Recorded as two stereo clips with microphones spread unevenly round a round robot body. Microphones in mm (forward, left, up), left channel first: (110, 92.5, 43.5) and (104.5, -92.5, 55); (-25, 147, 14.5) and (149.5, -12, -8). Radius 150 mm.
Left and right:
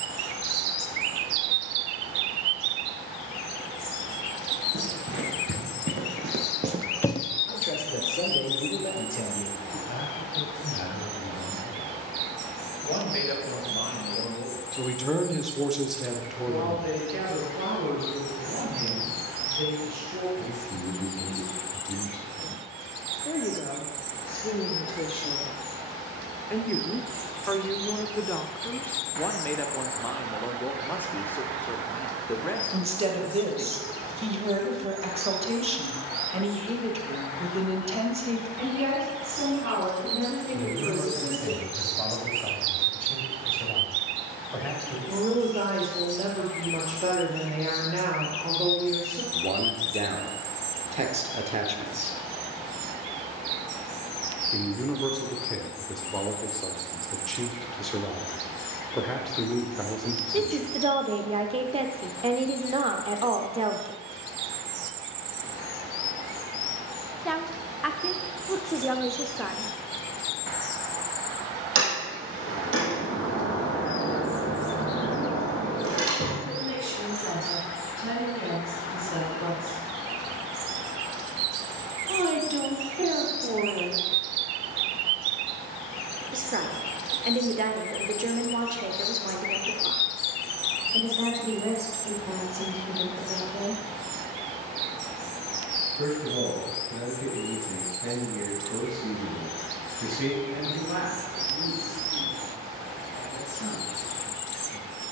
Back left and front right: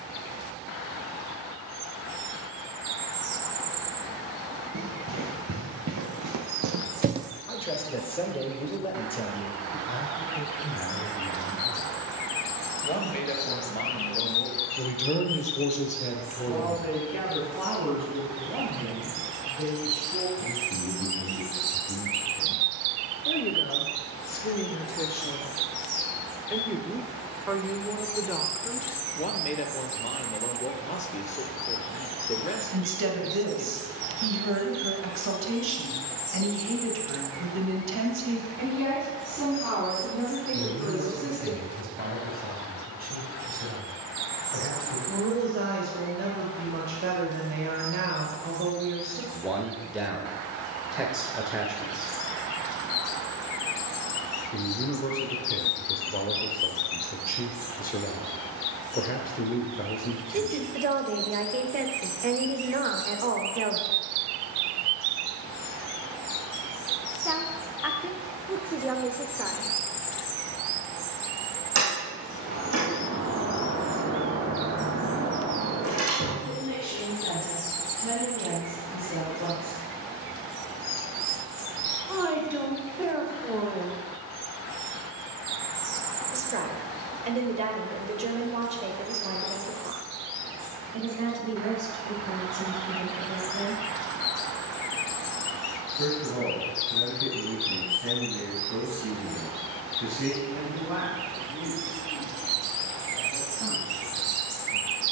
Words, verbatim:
I trust that someday you will let me tell you. One made up for mine alone. So he turned his horse's head toward him. While they gathered flowers around him, they stroked him. There you go, sweetie nutritious. And you, are you one of the doctors? One made up one's mind the lone wolf must be sick for the rest. Instead of this, he heard her exaltation, and he hated her with an intense hate. And yet, somehow, I could never think of her as a sister. Despite the softness of cheek and silhouette. Perhaps Marilla's eyes will never be much better than they are now, although we are so... One down. Text attachments. In the universal detail of this volatile substance from cheek to silhouette, perhaps the eight thousand... This is the doll baby I gave Betsy, and it is not at all delicate. Stout, active, looks as young as his son. Put the picture in center, turn it against, and see how it looks. I don't care for it. Is proud, and in the dining room, the German watchmaker is winding up the clock. It has had to be risked, we cannot seem to be in the right way. First of all, you have to age in a ten-year pro-seasoning. You see? And you laugh at the beauty of the sound.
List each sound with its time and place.
4.7 s running footsteps: 95° right, 3.5 m; by 7.3 s 40° left, 0.8 m
7.5 s a man speaking: 70° left, 1.3 m
9.9 s a man speaking: 110° left, 2.5 m
12.8 s a man speaking: 85° left, 2 m
14.7 s a man speaking: 175° left, 0.9 m
16.4 s a man speaking: 130° right, 2.5 m
20.4 s a man speaking: 125° left, 2 m
23.2 s a woman speaking: 115° left, 0.9 m
26.5 s a woman speaking: 25° left, 0.9 m
29.2 s a man speaking: 140° left, 0.8 m
32.7 s a woman speaking: 35° right, 1.8 m
38.6 s a woman speaking: 140° right, 4 m
40.5 s a man speaking: 5° left, 3 m
45.1 s a woman speaking: 50° right, 1.5 m
49.3 s a man speaking: 120° right, 1.0 m
54.5 s a man speaking: 170° left, 1.1 m
60.3 s a woman speaking: 45° right, 1.0 m
67.2 s a woman speaking: 15° left, 0.8 m
71.8 s a sliding door: 95° right, 5 m
76.5 s a woman speaking: 105° right, 4.5 m
82.1 s a woman speaking: 110° right, 1.3 m
86.3 s a woman speaking: 85° right, 1.2 m
90.9 s a woman speaking: 40° right, 1.8 m
96.0 s a man speaking: 140° right, 3 m
100.4 s a man speaking: 125° right, 4 m